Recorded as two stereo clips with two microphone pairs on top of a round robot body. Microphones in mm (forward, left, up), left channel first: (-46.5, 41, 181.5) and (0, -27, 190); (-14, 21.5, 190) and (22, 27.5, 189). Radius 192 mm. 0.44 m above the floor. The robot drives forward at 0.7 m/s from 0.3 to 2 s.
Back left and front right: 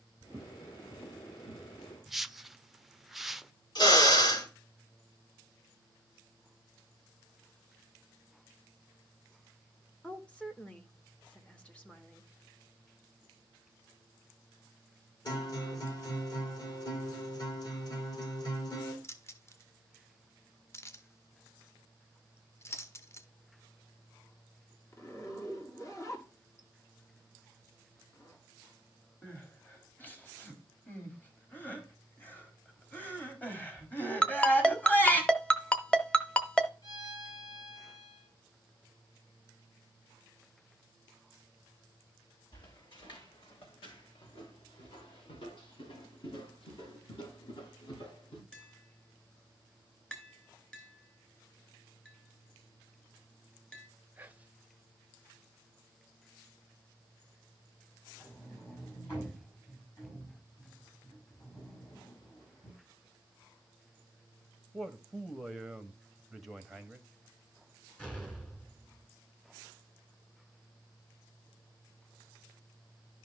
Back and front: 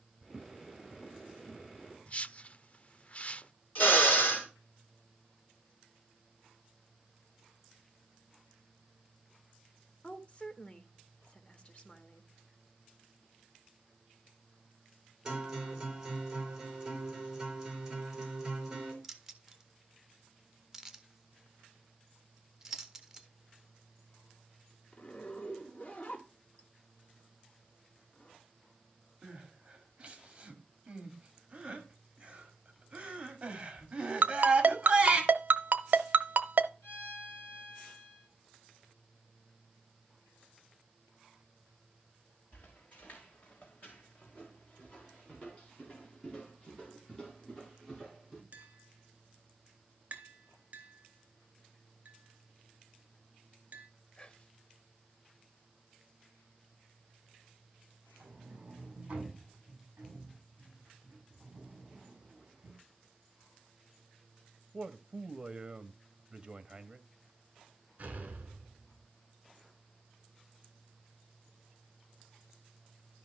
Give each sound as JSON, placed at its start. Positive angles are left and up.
{"t": 0.2, "sound": "footsteps", "azimuth_deg": -60, "distance_m": 0.6}
{"t": 2.1, "sound": "a whoosh", "azimuth_deg": -150, "distance_m": 0.7}
{"t": 3.8, "sound": "a drill", "azimuth_deg": 150, "distance_m": 4.0}
{"t": 10.0, "sound": "a woman speaking", "azimuth_deg": 170, "distance_m": 1.2}
{"t": 15.2, "sound": "a guitar", "azimuth_deg": 85, "distance_m": 3.0}
{"t": 19.0, "sound": "keys jangling", "azimuth_deg": 85, "distance_m": 1.1}
{"t": 24.9, "sound": "a zipper", "azimuth_deg": 150, "distance_m": 2.0}
{"t": 29.2, "sound": "crying", "azimuth_deg": 65, "distance_m": 2.0}
{"t": 34.2, "sound": "a ringtone", "azimuth_deg": 50, "distance_m": 0.7}
{"t": 36.8, "sound": "a violin", "azimuth_deg": 160, "distance_m": 3.5}
{"t": 42.5, "sound": "footsteps", "azimuth_deg": 155, "distance_m": 2.5}
{"t": 48.5, "sound": "tapping", "azimuth_deg": 50, "distance_m": 2.5}
{"t": 54.2, "sound": "whispering", "azimuth_deg": -130, "distance_m": 0.8}
{"t": 58.2, "sound": "a sliding door", "azimuth_deg": 70, "distance_m": 6.5}
{"t": 64.7, "sound": "a man speaking", "azimuth_deg": 40, "distance_m": 0.9}
{"t": 68.0, "sound": "an explosion", "azimuth_deg": 50, "distance_m": 2.0}